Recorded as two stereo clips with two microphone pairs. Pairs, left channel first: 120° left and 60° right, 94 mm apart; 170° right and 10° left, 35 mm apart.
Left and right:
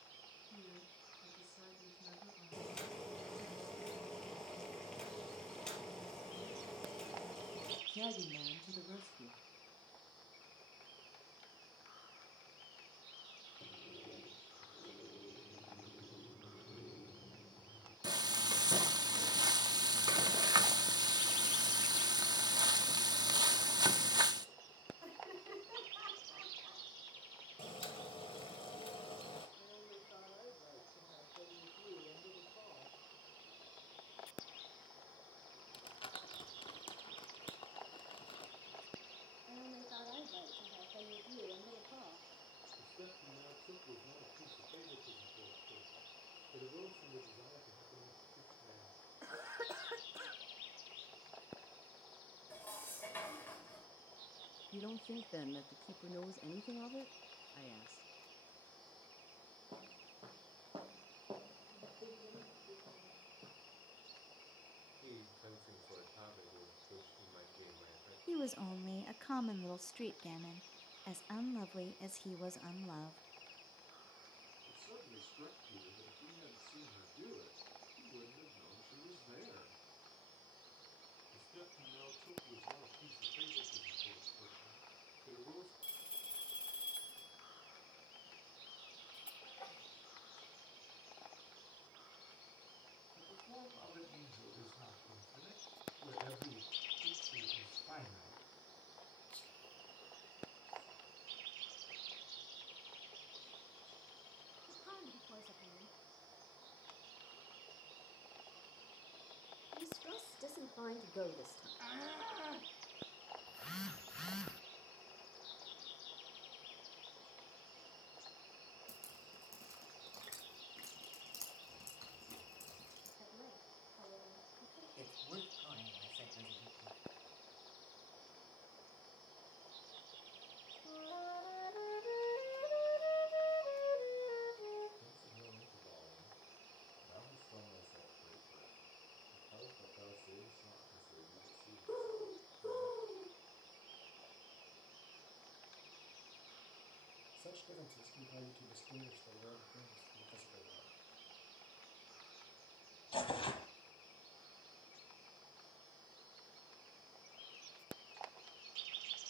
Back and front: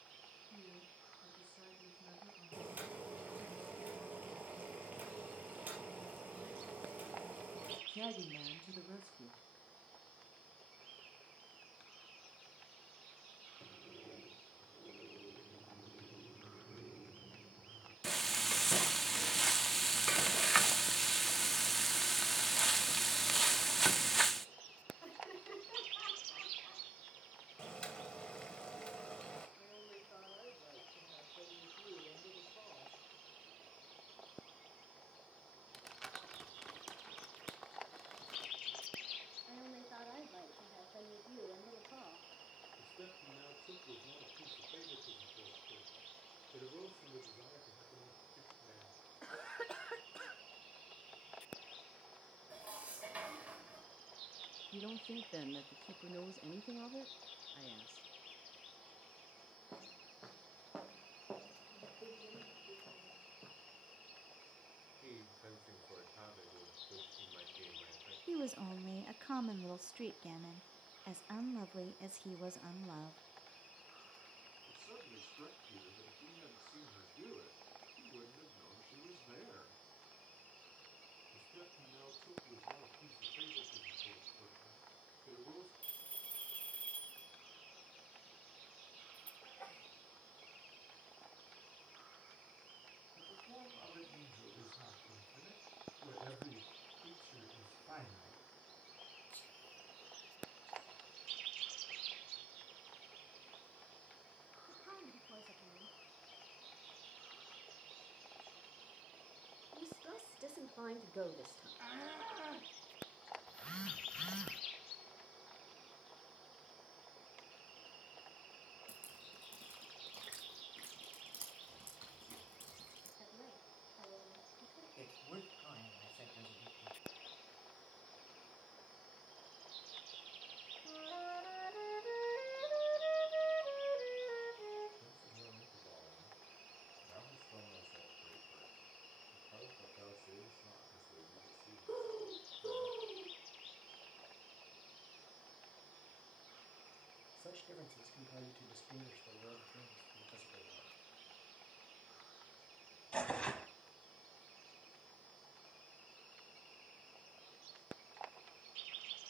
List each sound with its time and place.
0.5 s a woman speaking: 30° left, 7 m
2.5 s boiling: 40° left, 3.5 m
7.9 s a woman speaking: 30° right, 1.3 m
13.6 s a sliding door: 120° left, 3 m
18.0 s frying: 90° right, 0.6 m
25.0 s laughter: 115° right, 6 m
27.6 s boiling: 120° left, 1.8 m
29.6 s a woman speaking: 160° left, 2.5 m
35.7 s crumpling: 105° left, 0.7 m
39.5 s a woman speaking: 40° right, 1.8 m
42.8 s a man speaking: 70° right, 2.5 m
49.2 s a cough: 110° right, 0.9 m
52.5 s dishes clattering: 55° left, 2 m
54.7 s a woman speaking: 145° left, 0.5 m
59.7 s footsteps: 70° right, 4.5 m; by 63.6 s 100° right, 5 m
65.0 s a man speaking: 30° right, 2.5 m
68.3 s a woman speaking: 40° left, 0.6 m
74.7 s a man speaking: 60° right, 7.5 m
81.3 s a man speaking: 25° left, 4.5 m
85.8 s a bell: 135° left, 0.8 m
89.4 s a sneeze: 165° left, 3 m
93.2 s a man speaking: 35° left, 7.5 m
99.3 s whispering: 170° right, 2 m
104.7 s a woman speaking: 35° left, 1.1 m
109.7 s a woman speaking: 65° left, 1.8 m
111.8 s a shout: 5° left, 1.1 m
113.5 s a phone buzzing: 160° right, 0.6 m
118.9 s dripping: 5° right, 4 m
123.2 s a woman speaking: 110° right, 5 m
125.0 s a man speaking: 125° right, 3 m
130.8 s a flute: 135° left, 0.7 m
135.0 s a man speaking: 115° left, 3 m
141.9 s a bird: 35° left, 5 m
147.4 s a man speaking: 125° left, 3 m
153.1 s tearing paper: 130° left, 1.1 m